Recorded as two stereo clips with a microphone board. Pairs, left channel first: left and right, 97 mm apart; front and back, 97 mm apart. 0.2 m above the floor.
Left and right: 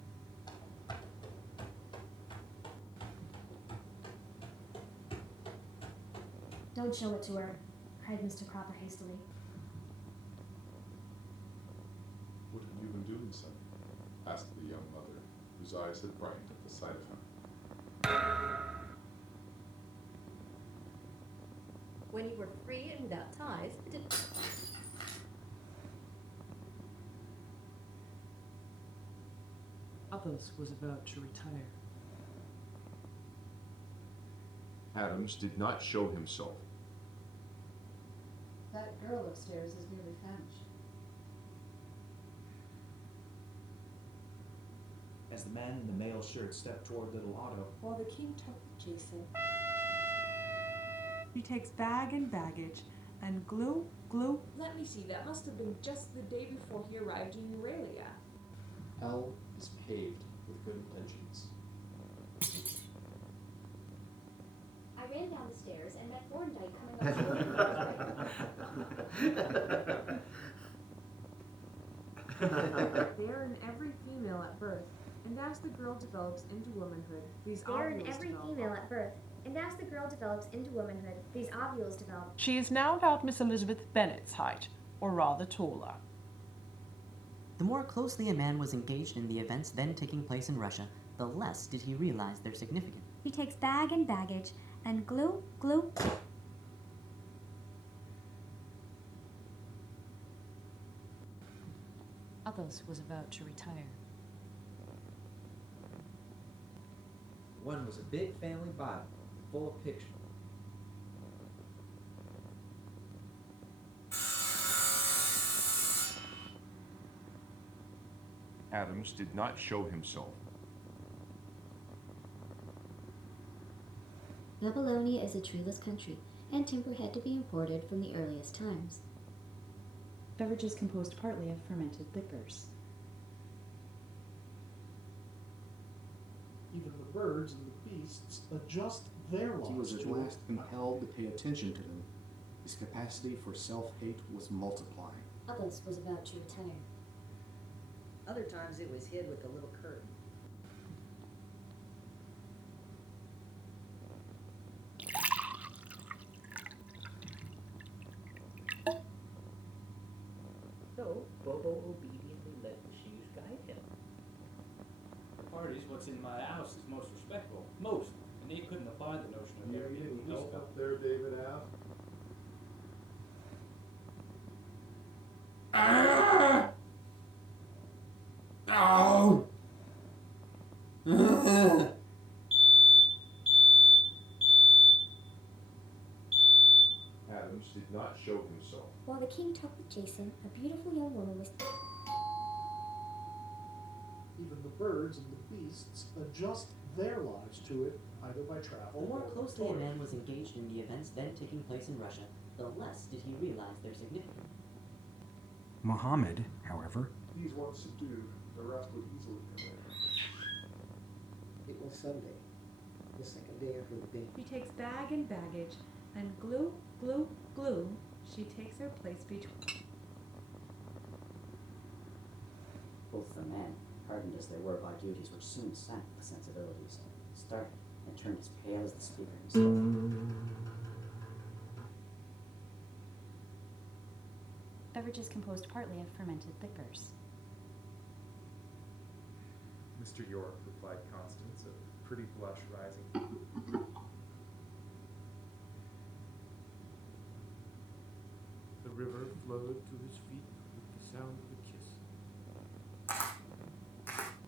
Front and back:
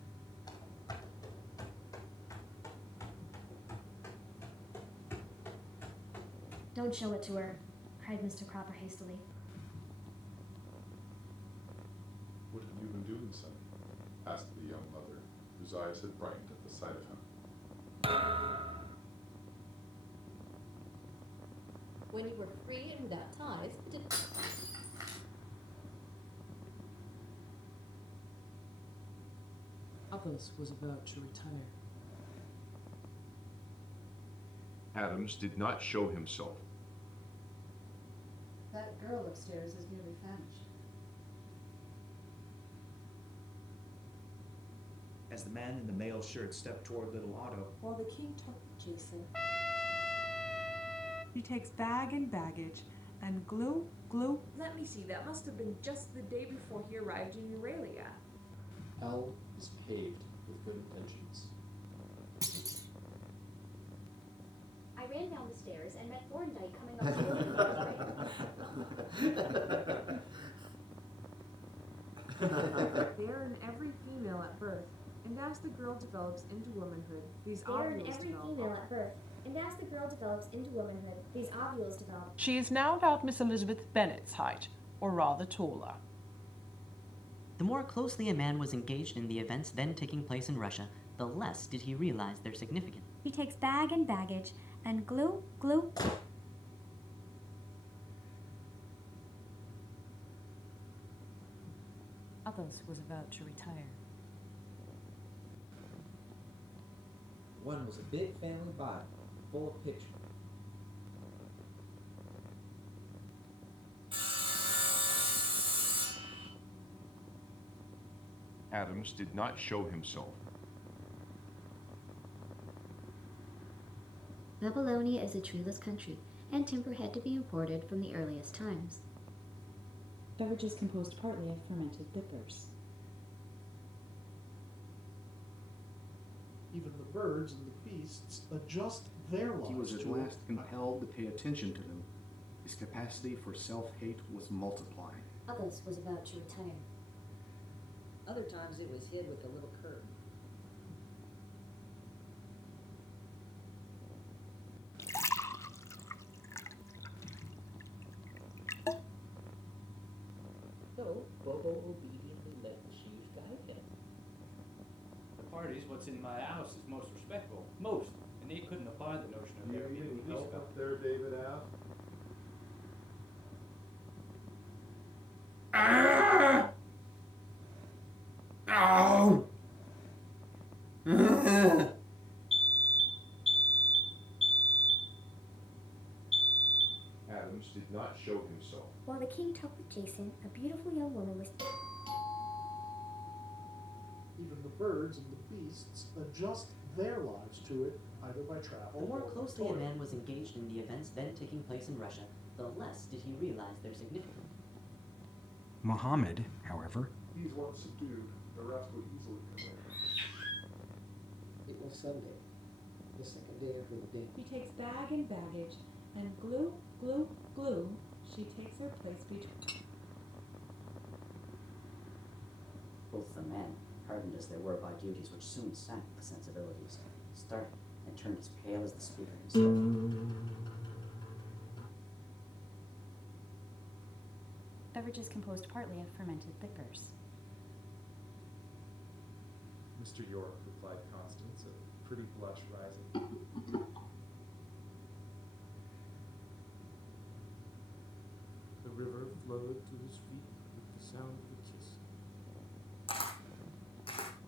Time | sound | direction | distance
0.5 | running footsteps | 45° left | 5 m
6.8 | a woman speaking | 100° left | 1.8 m
12.5 | a man speaking | 105° left | 6 m
18.0 | a thud | 175° right | 1.3 m
22.1 | a woman speaking | 155° right | 3.5 m
24.1 | breaking glass | 125° left | 7.5 m
30.1 | a woman speaking | 20° left | 2.5 m
34.9 | a man speaking | 75° left | 2.5 m
38.7 | a woman speaking | 125° left | 7.5 m
45.3 | a man speaking | 90° left | 4 m
47.8 | a woman speaking | 50° left | 5.5 m
49.3 | a trumpet | 75° right | 0.6 m
51.4 | a woman speaking | 45° left | 1.6 m
54.5 | a woman speaking | 115° left | 3 m
59.0 | a man speaking | 135° left | 5 m
62.4 | a clunk | 150° right | 1.5 m
65.0 | a woman speaking | 75° left | 10 m
67.0 | laughter | 165° left | 2.5 m
73.2 | a woman speaking | 130° left | 1.6 m
77.7 | a woman speaking | 170° left | 3.5 m
82.4 | a woman speaking | 130° left | 1.0 m
87.6 | a man speaking | 75° right | 1.3 m
93.2 | a woman speaking | 130° left | 1.2 m
96.0 | a gunshot | 40° left | 3 m
102.5 | a woman speaking | 20° right | 1.0 m
107.6 | a man speaking | 165° left | 3 m
114.1 | sawing | 150° left | 3.5 m
118.7 | a man speaking | 55° right | 1.0 m
124.6 | a woman speaking | 105° left | 2.5 m
130.4 | a woman speaking | 175° right | 3.5 m
136.7 | a man speaking | 90° left | 6 m
139.6 | a man speaking | 65° right | 1.8 m
145.5 | a woman speaking | 105° left | 7.5 m
148.3 | a man speaking | 30° left | 3 m
155.0 | a splash | 25° right | 0.5 m
161.0 | a man speaking | 155° right | 3.5 m
165.4 | a man speaking | 105° left | 4.5 m
169.6 | a man speaking | 105° left | 7.5 m
175.7 | a shout | 105° left | 2.5 m
182.5 | a fire alarm | 85° left | 5.5 m
187.3 | a man speaking | 125° left | 5 m
189.1 | a woman speaking | 70° left | 3 m
191.6 | a doorbell | 150° left | 4.5 m
194.4 | a man speaking | 125° left | 6.5 m
199.0 | a man speaking | 85° left | 7 m
205.8 | a man speaking | 70° left | 1.0 m
207.3 | a man speaking | 70° left | 7 m
209.6 | a bird | 110° left | 7 m
211.7 | a man speaking | 145° left | 4.5 m
214.4 | a woman speaking | straight behind | 2.5 m
219.6 | a clink | 15° right | 1.7 m
223.1 | a man speaking | 85° left | 8 m
229.5 | a guitar | 35° left | 4 m
234.9 | a woman speaking | 140° right | 1.5 m
240.0 | a man speaking | 150° left | 3.5 m
243.1 | a rattle | 15° right | 2 m
248.8 | a man speaking | 20° left | 1.7 m
253.1 | a camera shutter | 20° left | 3 m